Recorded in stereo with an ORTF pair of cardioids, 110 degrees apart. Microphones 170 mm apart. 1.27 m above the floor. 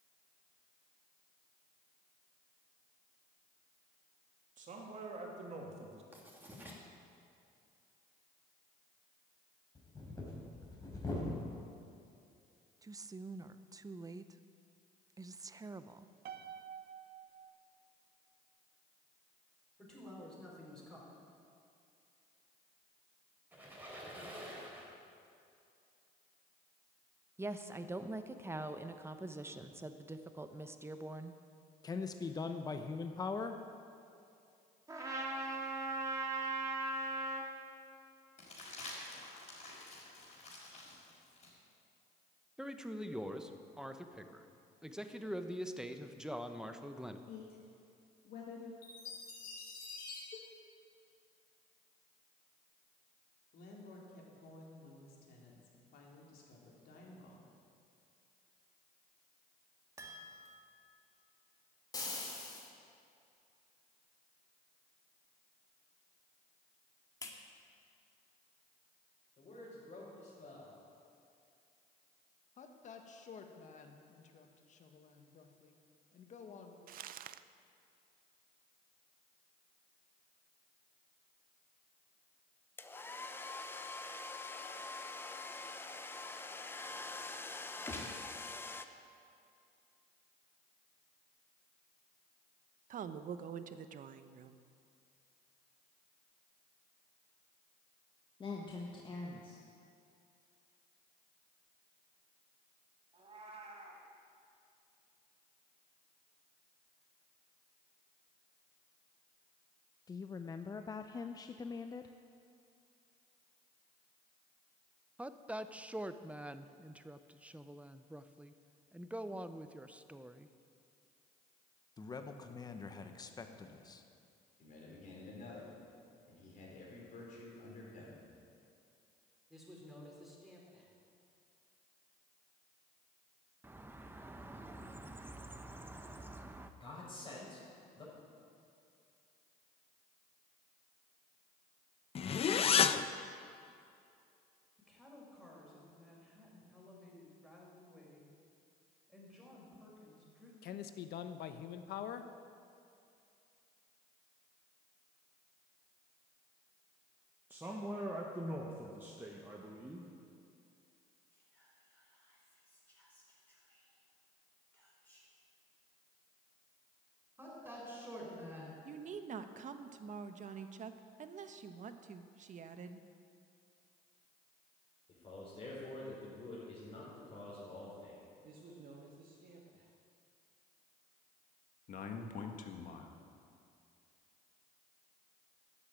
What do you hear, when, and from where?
4.6 s a man speaking: 50° right, 3 m; by 6.0 s 40° right, 2.5 m
6.1 s writing: 10° right, 2.5 m
9.8 s breathing: 20° left, 4 m
12.8 s a woman speaking: 20° right, 0.6 m
16.2 s a piano: 70° right, 0.9 m
19.8 s a man speaking: 5° left, 4.5 m
23.5 s a squeak: 10° right, 3.5 m
27.4 s a woman speaking: 15° right, 1.0 m
31.8 s a man speaking: 20° left, 0.8 m
34.9 s a trumpet: 20° right, 2.5 m
38.4 s crumpling: 40° left, 6 m
42.6 s a man speaking: 5° right, 1.1 m
47.3 s a woman speaking: 60° left, 1.8 m
48.8 s a chime: 60° left, 6.5 m
50.3 s a cowbell: 35° left, 2 m
53.5 s a woman speaking: 65° left, 3.5 m
60.0 s a chime: 20° right, 2 m
61.9 s frying: 20° left, 2.5 m
67.2 s a clap: 20° left, 1.8 m
69.4 s a man speaking: 45° left, 5.5 m
72.6 s a woman speaking: 45° left, 1.8 m
76.9 s crumpling: 60° right, 0.5 m
82.8 s a hair dryer: 15° left, 0.8 m
87.8 s a gunshot: 15° left, 2.0 m
92.9 s a woman speaking: 55° right, 0.8 m
98.4 s a woman speaking: 30° left, 1.6 m
103.1 s a cat meowing: 35° right, 3.5 m
110.1 s a woman speaking: 20° left, 0.6 m
115.2 s a woman speaking: 10° right, 0.7 m
122.0 s a man speaking: 25° left, 1.3 m
124.6 s a man speaking: 50° left, 5 m
129.5 s a man speaking: straight ahead, 4.5 m
133.6 s a bird: 15° right, 0.9 m
136.8 s a man speaking: 30° left, 5 m
142.2 s a zipper: 35° left, 0.7 m
144.8 s a woman speaking: straight ahead, 5.5 m
150.6 s a man speaking: 70° left, 1.1 m
157.5 s a man speaking: 10° right, 1.5 m
161.3 s whispering: 10° left, 5 m
167.4 s a woman speaking: 15° right, 5 m
168.8 s a woman speaking: 45° right, 1.0 m
175.1 s a man speaking: 35° left, 4.5 m
178.4 s a man speaking: 60° right, 1.8 m
181.9 s a man speaking: 50° left, 1.6 m